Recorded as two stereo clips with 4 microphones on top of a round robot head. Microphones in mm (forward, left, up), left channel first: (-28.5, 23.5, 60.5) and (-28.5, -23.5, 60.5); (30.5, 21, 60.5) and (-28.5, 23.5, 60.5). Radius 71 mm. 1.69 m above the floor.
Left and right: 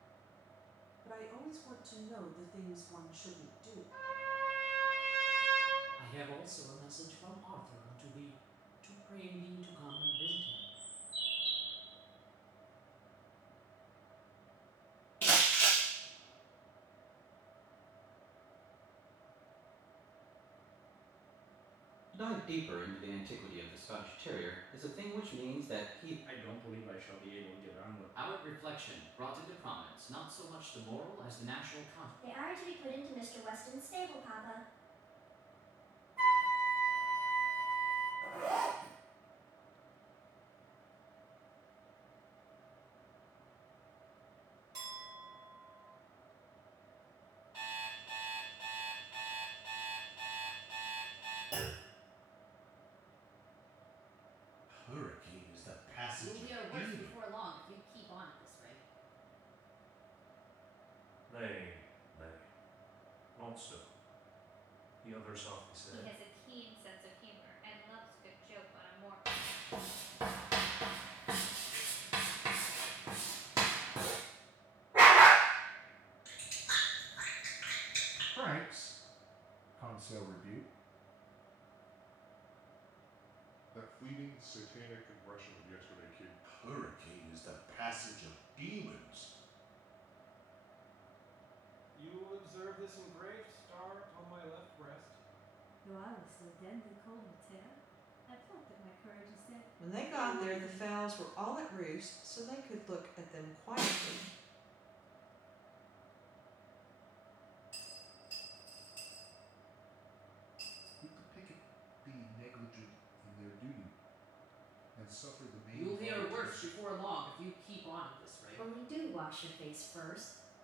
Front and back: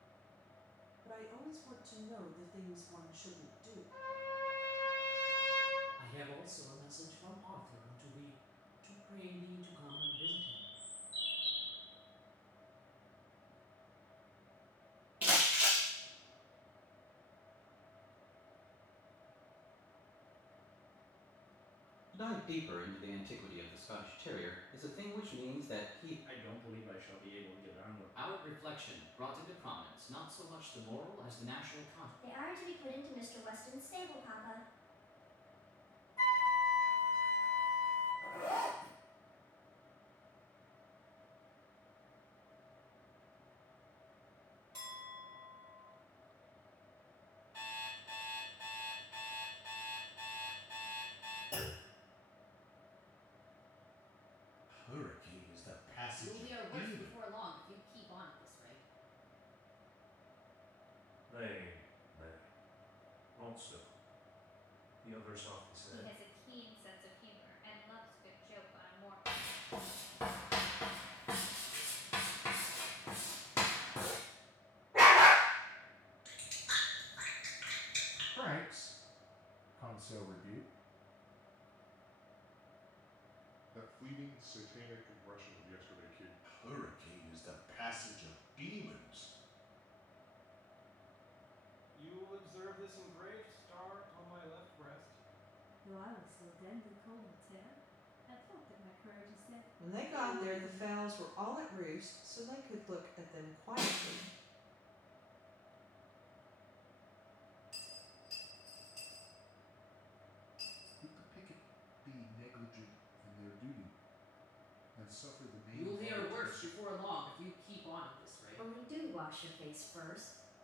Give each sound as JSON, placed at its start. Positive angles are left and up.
{"t": 1.1, "sound": "a woman speaking", "azimuth_deg": -165, "distance_m": 0.7}
{"t": 3.9, "sound": "a trumpet", "azimuth_deg": -60, "distance_m": 0.8}
{"t": 6.0, "sound": "a man speaking", "azimuth_deg": -160, "distance_m": 1.0}
{"t": 9.9, "sound": "a bird", "azimuth_deg": -45, "distance_m": 1.7}
{"t": 15.2, "sound": "crumpling", "azimuth_deg": 120, "distance_m": 0.5}
{"t": 22.1, "sound": "a man speaking", "azimuth_deg": -35, "distance_m": 1.0}
{"t": 26.2, "sound": "a man speaking", "azimuth_deg": 165, "distance_m": 1.6}
{"t": 28.1, "sound": "a man speaking", "azimuth_deg": -95, "distance_m": 1.7}
{"t": 32.2, "sound": "a woman speaking", "azimuth_deg": -25, "distance_m": 1.1}
{"t": 36.2, "sound": "a flute", "azimuth_deg": -25, "distance_m": 0.8}
{"t": 38.2, "sound": "a zipper", "azimuth_deg": -10, "distance_m": 0.9}
{"t": 44.7, "sound": "a clink", "azimuth_deg": -60, "distance_m": 0.8}
{"t": 47.5, "sound": "an alarm clock", "azimuth_deg": -65, "distance_m": 1.5}
{"t": 51.5, "sound": "a clunk", "azimuth_deg": -60, "distance_m": 0.8}
{"t": 54.7, "sound": "a man speaking", "azimuth_deg": -45, "distance_m": 1.5}
{"t": 56.2, "sound": "a woman speaking", "azimuth_deg": -40, "distance_m": 1.7}
{"t": 61.3, "sound": "a man speaking", "azimuth_deg": -175, "distance_m": 1.3}
{"t": 65.9, "sound": "a woman speaking", "azimuth_deg": -55, "distance_m": 1.3}
{"t": 69.2, "sound": "writing", "azimuth_deg": -65, "distance_m": 0.6}
{"t": 74.9, "sound": "a dog barking", "azimuth_deg": -100, "distance_m": 1.7}
{"t": 76.2, "sound": "chewing", "azimuth_deg": 70, "distance_m": 1.4}
{"t": 78.3, "sound": "a man speaking", "azimuth_deg": -40, "distance_m": 1.5}
{"t": 83.7, "sound": "a man speaking", "azimuth_deg": 120, "distance_m": 0.5}
{"t": 86.4, "sound": "a man speaking", "azimuth_deg": -85, "distance_m": 0.8}
{"t": 92.0, "sound": "a man speaking", "azimuth_deg": -80, "distance_m": 0.5}
{"t": 95.8, "sound": "a woman speaking", "azimuth_deg": 165, "distance_m": 1.7}
{"t": 99.8, "sound": "a woman speaking", "azimuth_deg": 165, "distance_m": 0.7}
{"t": 103.8, "sound": "a snare drum", "azimuth_deg": 60, "distance_m": 0.7}
{"t": 107.7, "sound": "a dropped coin", "azimuth_deg": 80, "distance_m": 1.0}
{"t": 111.0, "sound": "a man speaking", "azimuth_deg": -55, "distance_m": 1.3}
{"t": 115.7, "sound": "a woman speaking", "azimuth_deg": 5, "distance_m": 0.9}
{"t": 118.6, "sound": "a woman speaking", "azimuth_deg": 130, "distance_m": 1.0}